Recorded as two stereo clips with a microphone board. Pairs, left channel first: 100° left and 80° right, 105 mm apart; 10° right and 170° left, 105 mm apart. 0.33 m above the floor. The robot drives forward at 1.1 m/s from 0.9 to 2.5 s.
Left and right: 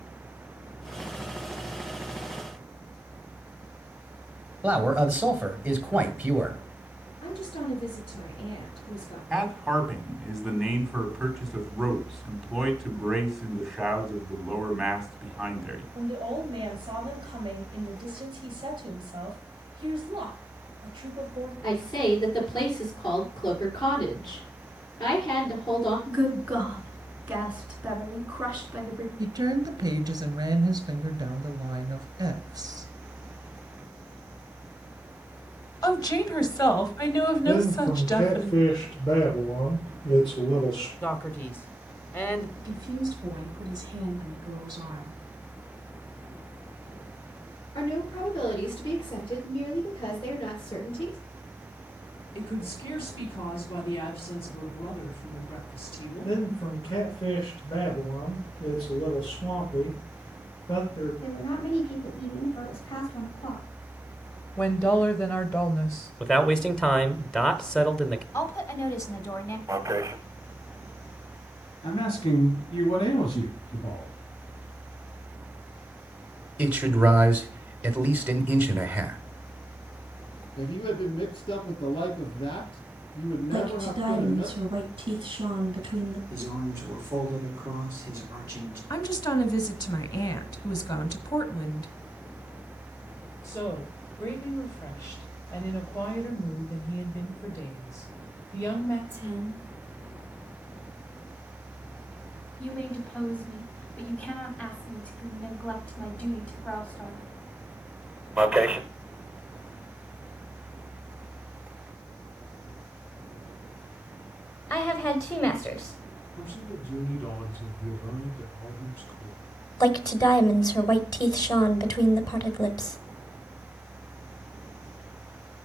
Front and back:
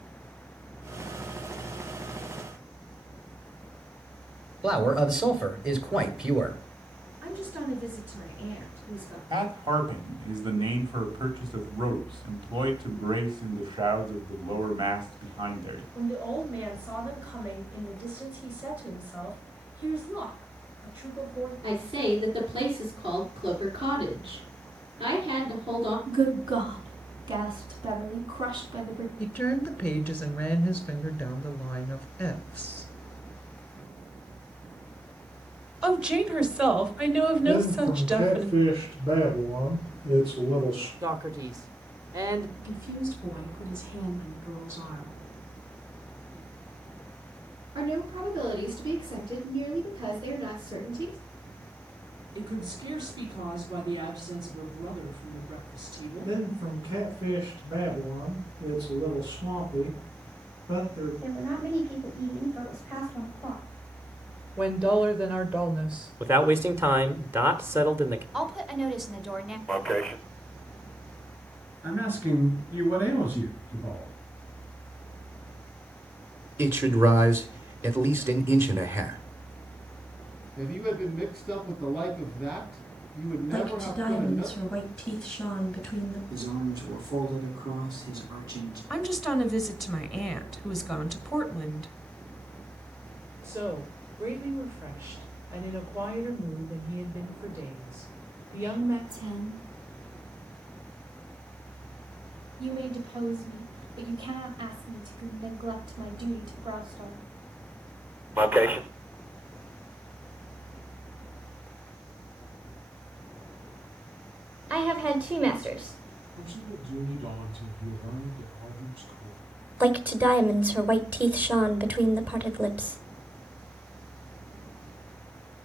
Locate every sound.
4.6 s a man speaking: 130° right, 1.5 m
7.2 s a woman speaking: 100° left, 5 m
9.3 s a man speaking: 165° right, 2.0 m
15.9 s a woman speaking: 120° right, 4.5 m
21.6 s a woman speaking: 140° left, 4.5 m
26.1 s a woman speaking: 150° right, 4.5 m
29.2 s a woman speaking: 80° right, 1.5 m
35.8 s a woman speaking: 95° left, 1.3 m
37.5 s a man speaking: 130° left, 4 m
41.0 s a man speaking: 155° left, 1.1 m
42.6 s a woman speaking: 130° right, 4 m
47.8 s a woman speaking: 125° left, 4 m
52.4 s a woman speaking: 125° left, 6 m
56.2 s a man speaking: 125° left, 4 m
61.2 s a woman speaking: 105° left, 2.5 m
64.6 s a woman speaking: 100° left, 1.1 m
66.2 s a man speaking: 175° left, 1.0 m
68.3 s a woman speaking: 85° left, 1.1 m
69.7 s a man speaking: 95° right, 0.9 m
71.8 s a man speaking: 100° left, 5 m
76.6 s a man speaking: 140° right, 1.2 m
80.6 s a man speaking: 85° left, 4 m
83.5 s a woman speaking: 95° right, 2.5 m
86.3 s a man speaking: 140° right, 5 m
88.9 s a woman speaking: 75° left, 1.3 m
93.4 s a woman speaking: 125° left, 1.4 m
99.1 s a woman speaking: 145° right, 3 m
102.6 s a woman speaking: 175° left, 1.6 m
108.4 s a man speaking: 150° right, 0.9 m
114.7 s a woman speaking: 105° left, 1.2 m
116.3 s a man speaking: 170° left, 3 m
119.8 s a woman speaking: 110° left, 1.1 m